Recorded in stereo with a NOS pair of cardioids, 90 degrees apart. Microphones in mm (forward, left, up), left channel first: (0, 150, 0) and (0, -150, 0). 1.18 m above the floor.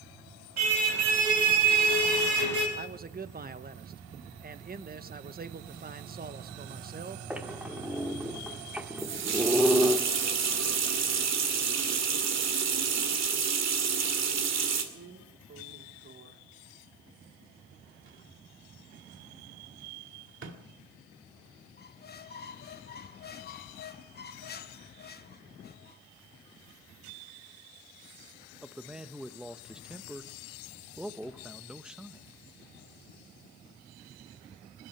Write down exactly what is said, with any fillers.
I was a good violinist, and in this I was able to find solace for myself. Of the man who had lost his temper, Lobo found no sign.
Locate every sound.
0.6 s a car horn: 60° right, 4.5 m; by 2.6 s 80° right, 6 m
2.8 s a man speaking: 30° right, 1.1 m
7.3 s a squeak: 5° right, 1.7 m
9.0 s a running tap: 60° right, 2.5 m
14.9 s a drawer: 40° right, 2.0 m
21.8 s a squeak: 35° left, 0.9 m
28.6 s a man speaking: straight ahead, 0.9 m